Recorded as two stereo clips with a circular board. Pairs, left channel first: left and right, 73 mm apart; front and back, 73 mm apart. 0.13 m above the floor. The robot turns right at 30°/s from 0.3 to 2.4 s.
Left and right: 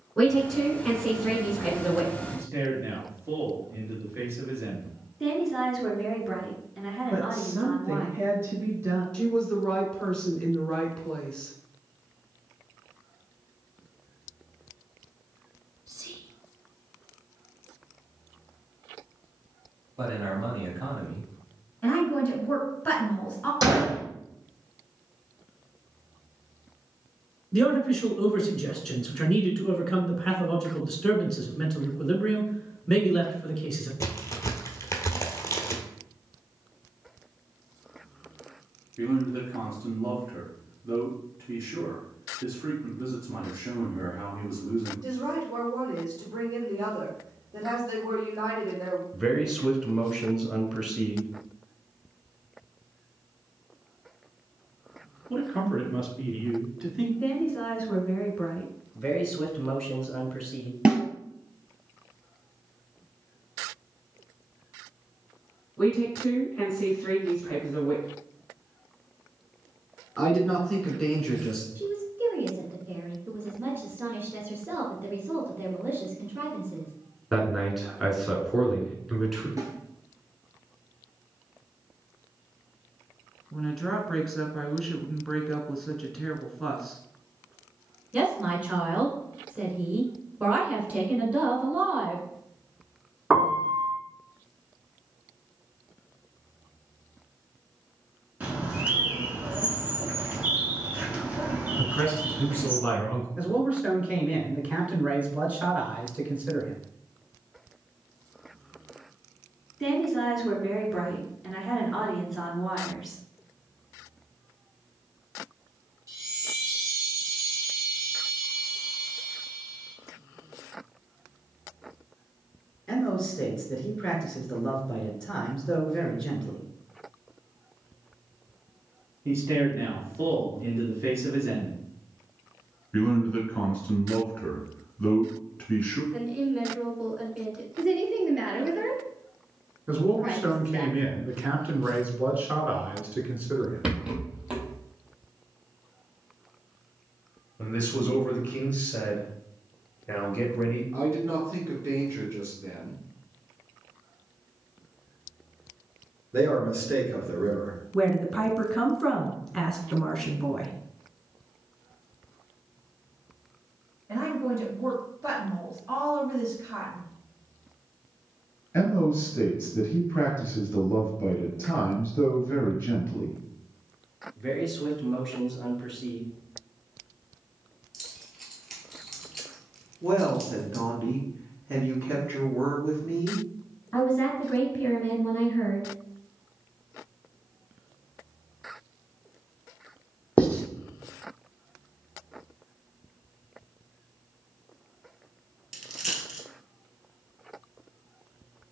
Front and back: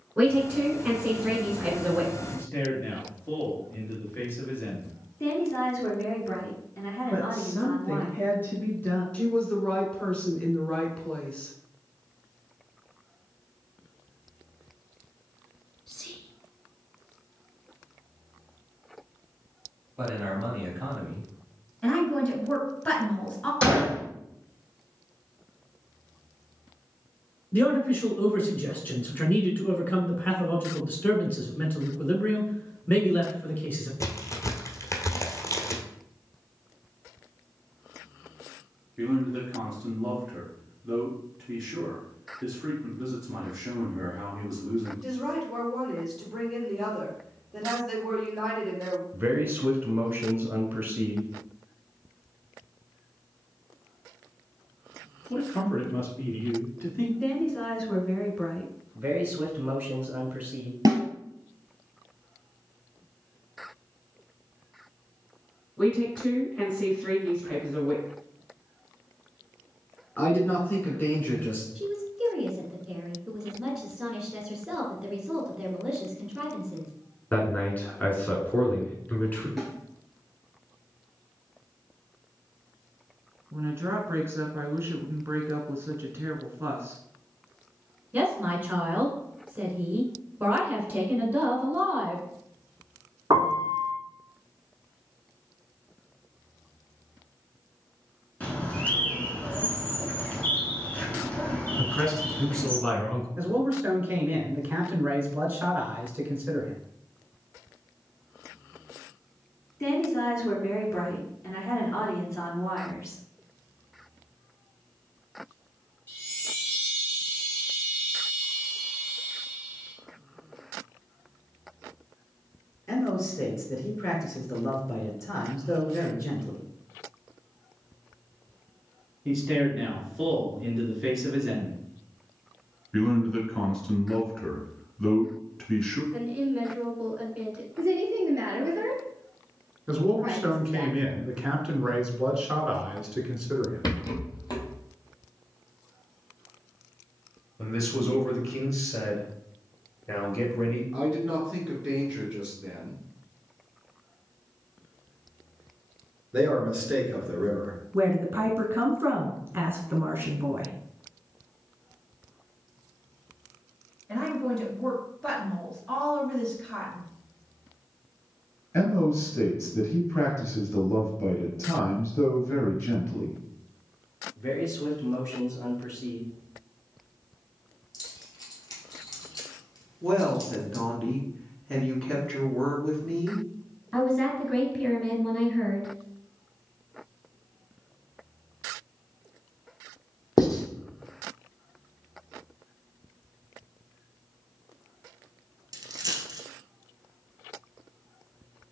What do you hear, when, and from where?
0.2 s a woman speaking: 165° left, 1.4 m; by 2.1 s 140° right, 1.4 m
2.3 s a man speaking: 50° right, 1.6 m; by 5.0 s 45° right, 1.6 m
5.2 s a woman speaking: 5° right, 1.6 m
7.1 s a woman speaking: 45° right, 1.9 m
9.1 s a woman speaking: 35° left, 1.1 m
15.9 s whispering: 85° right, 1.6 m
20.0 s a man speaking: 105° right, 2.5 m
21.8 s a woman speaking: 45° left, 1.8 m
23.6 s a gunshot: 75° right, 2 m
27.5 s a man speaking: 15° left, 1.2 m
34.0 s a crack: 45° left, 0.8 m
39.0 s a man speaking: 100° right, 1.5 m
45.0 s a woman speaking: 90° right, 2.5 m
49.1 s a man speaking: 170° right, 1.1 m
55.3 s a man speaking: 15° right, 1.3 m
57.2 s a woman speaking: 50° left, 1.1 m
59.0 s a man speaking: 175° left, 1.1 m
60.9 s a snare drum: 160° right, 2.5 m
65.8 s a woman speaking: 30° left, 1.6 m
70.2 s a man speaking: 15° left, 1.4 m
71.8 s a woman speaking: 110° right, 1.6 m
77.3 s a man speaking: 5° right, 1.1 m
79.6 s a snare drum: 90° right, 1.5 m
83.5 s a woman speaking: 175° left, 1.3 m
88.1 s a woman speaking: 140° right, 1.3 m
93.3 s a piano: 160° right, 1.7 m
98.4 s a bird: 45° right, 1.1 m
101.8 s a man speaking: 65° left, 1.7 m
103.4 s a man speaking: 140° right, 1.3 m
109.8 s a woman speaking: 5° right, 1.7 m
116.1 s a chime: 60° right, 2.5 m
122.9 s a man speaking: 15° left, 1.8 m
129.2 s a man speaking: 100° right, 1.7 m
132.9 s a man speaking: 60° left, 1.4 m
136.1 s a woman speaking: 145° right, 1.2 m
137.8 s a woman speaking: 165° right, 2 m
139.9 s a man speaking: 115° right, 1.2 m
143.8 s a rattle: 15° right, 1.0 m
147.6 s a man speaking: 30° left, 1.9 m
150.9 s a man speaking: 110° right, 1.8 m
156.3 s a man speaking: 115° right, 1.9 m
157.9 s a woman speaking: 175° left, 1.3 m
164.1 s a woman speaking: 75° right, 2 m
168.7 s a man speaking: 40° left, 1.8 m
174.4 s a man speaking: straight ahead, 1.7 m
177.9 s keys jangling: 5° left, 1.6 m
180.0 s a woman speaking: 70° right, 1.5 m
183.9 s a woman speaking: 55° left, 1.5 m
190.4 s writing: 20° left, 1.3 m
195.7 s a dropped coin: 170° right, 1.3 m